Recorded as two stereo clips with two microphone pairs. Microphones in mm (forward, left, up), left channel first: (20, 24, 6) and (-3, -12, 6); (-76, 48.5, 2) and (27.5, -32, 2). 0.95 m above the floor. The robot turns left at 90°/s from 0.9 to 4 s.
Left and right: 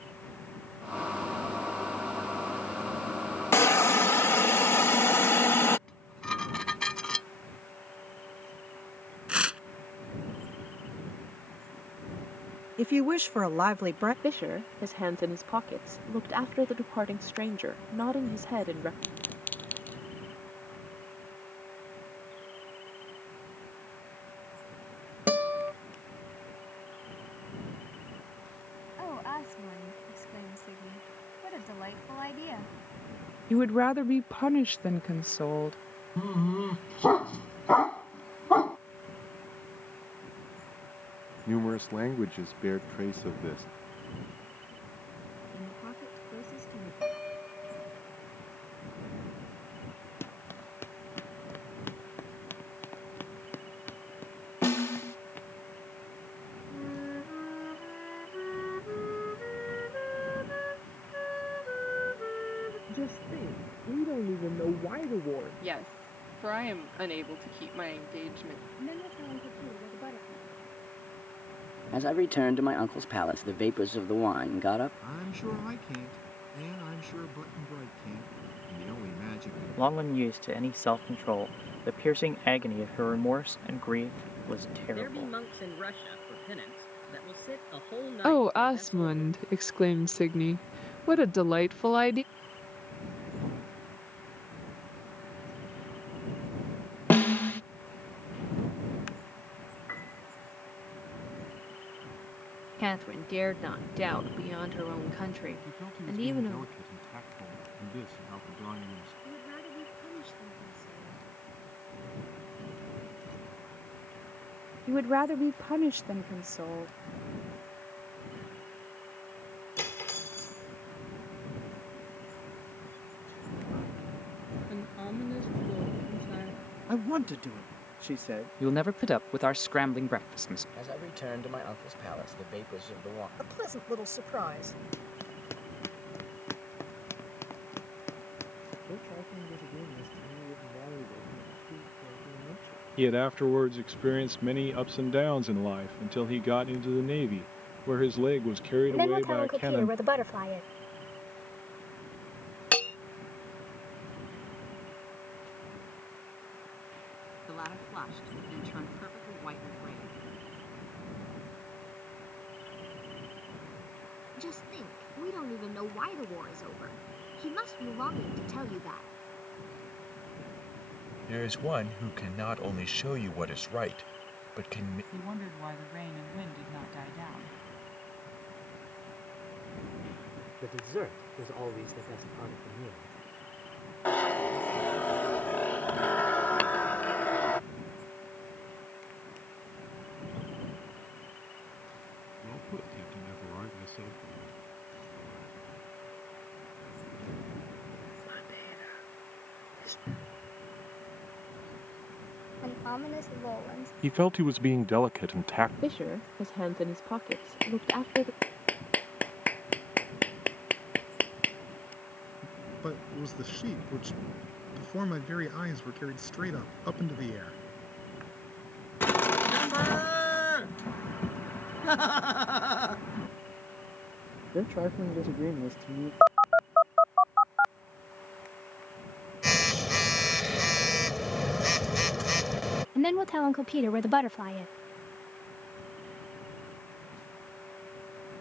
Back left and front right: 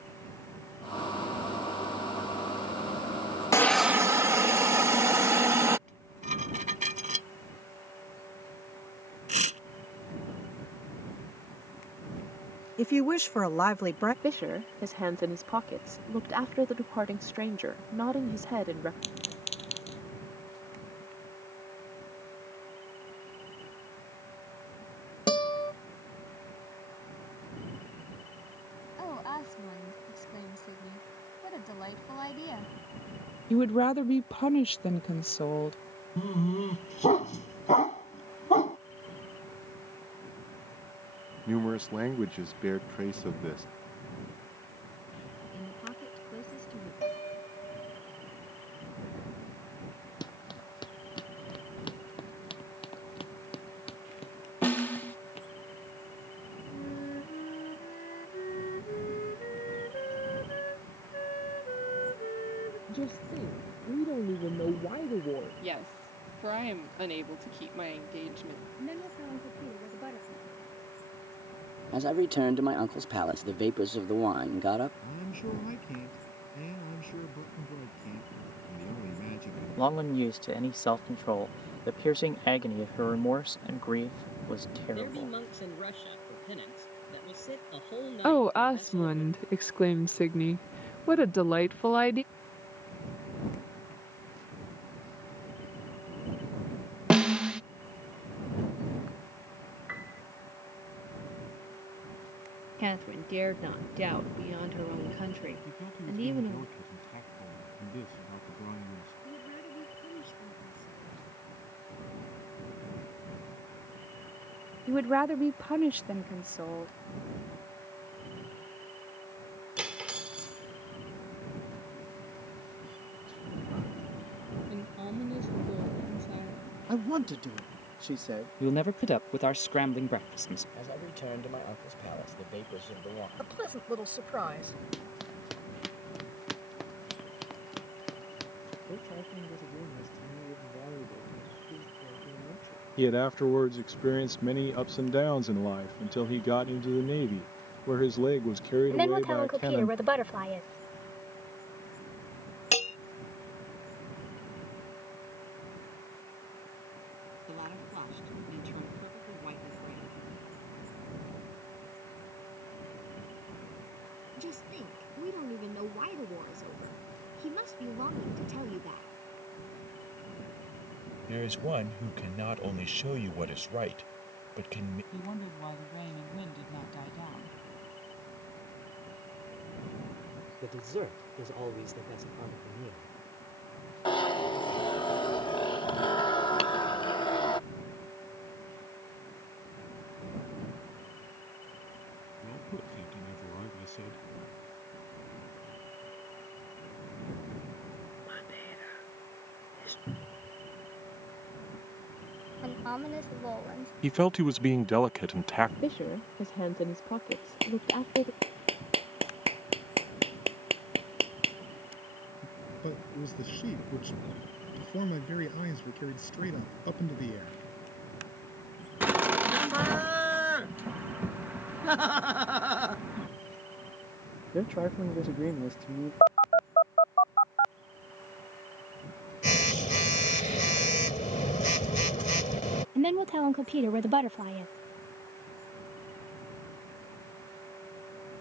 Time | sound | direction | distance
3.5 | a hiss | 75° left | ?
5.9 | dishes clattering | 15° right | ?
9.3 | tearing paper | 55° right | ?
12.8 | a woman speaking | 150° right | ?
14.2 | a woman speaking | 110° right | ?
19.0 | a pop | 105° left | ?
25.3 | a guitar | 165° right | ?
29.0 | a woman speaking | 80° left | ?
33.5 | a woman speaking | 105° left | ?
36.2 | a dog barking | 115° left | ?
41.5 | a man speaking | 40° left | ?
45.5 | a woman speaking | 60° left | ?
47.0 | a piano | 165° left | ?
50.2 | running footsteps | 85° left | ?
54.6 | a snare drum | 70° left | ?
56.7 | a flute | 135° left | ?
62.9 | a woman speaking | 95° left | ?
65.6 | a woman speaking | 70° right | ?
68.8 | a woman speaking | 40° left | ?
71.9 | a man speaking | 10° left | ?
75.0 | a man speaking | 145° left | ?
79.8 | a man speaking | 95° left | ?
84.9 | a man speaking | 105° left | ?
88.2 | a woman speaking | 100° left | ?
97.1 | a snare drum | 45° left | ?
99.9 | a piano | 40° left | ?
102.8 | a woman speaking | 25° right | ?
105.7 | a man speaking | 155° left | ?
109.2 | a woman speaking | 130° left | ?
114.9 | a woman speaking | 115° right | ?
119.8 | cutlery clinking | 45° left | ?
124.7 | a woman speaking | straight ahead | ?
126.9 | a man speaking | 90° right | ?
128.6 | a man speaking | 125° left | ?
130.8 | a man speaking | 165° left | ?
133.4 | a woman speaking | 115° right | ?
134.9 | running footsteps | 50° left | ?
138.9 | a man speaking | 75° left | ?
143.0 | a man speaking | 175° right | ?
148.9 | a woman speaking | 120° right | ?
152.7 | a bell | 110° left | ?
157.5 | a woman speaking | 10° right | ?
164.4 | a woman speaking | 10° right | ?
171.3 | a man speaking | 15° right | ?
175.1 | a woman speaking | 175° right | ?
180.6 | a man speaking | 75° right | ?
184.1 | a zipper | 95° left | ?
186.6 | tapping | 105° left | ?
192.4 | a man speaking | 110° left | ?
198.3 | whispering | 65° left | ?
200.1 | a cupboard door | 160° right | ?
202.6 | a woman speaking | 40° left | ?
204.0 | a man speaking | 125° right | ?
205.8 | a woman speaking | 160° left | ?
207.3 | a clap | 5° left | ?
212.4 | a man speaking | 135° left | ?
219.0 | laughter | 35° left | ?
224.5 | a man speaking | 120° right | ?
226.2 | a phone buzzing | 150° left | ?
232.9 | a woman speaking | 25° right | ?